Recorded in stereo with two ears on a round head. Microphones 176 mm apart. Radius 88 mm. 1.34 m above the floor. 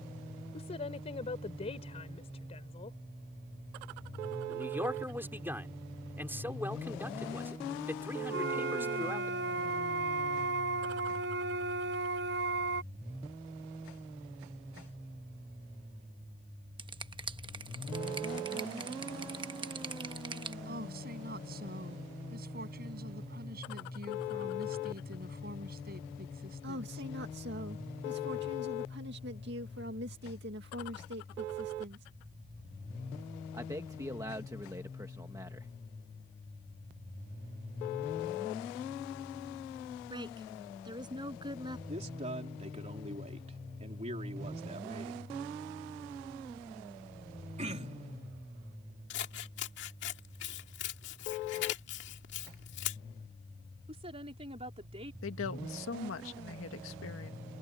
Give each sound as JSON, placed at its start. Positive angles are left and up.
{"t": 0.5, "sound": "a woman speaking", "side_deg": 30}
{"t": 4.5, "sound": "a man speaking", "side_deg": -10}
{"t": 8.3, "sound": "a flute", "side_deg": -65}
{"t": 16.8, "sound": "a finger snap", "side_deg": -25}
{"t": 20.6, "sound": "a woman speaking", "side_deg": -50}
{"t": 26.6, "sound": "a woman speaking", "side_deg": -60}
{"t": 33.5, "sound": "a man speaking", "side_deg": -15}
{"t": 40.1, "sound": "a woman speaking", "side_deg": -25}
{"t": 41.9, "sound": "a man speaking", "side_deg": -35}
{"t": 47.6, "sound": "throat clearing", "side_deg": -35}
{"t": 49.1, "sound": "scissors", "side_deg": 65}
{"t": 53.9, "sound": "a woman speaking", "side_deg": -30}
{"t": 55.2, "sound": "a woman speaking", "side_deg": 80}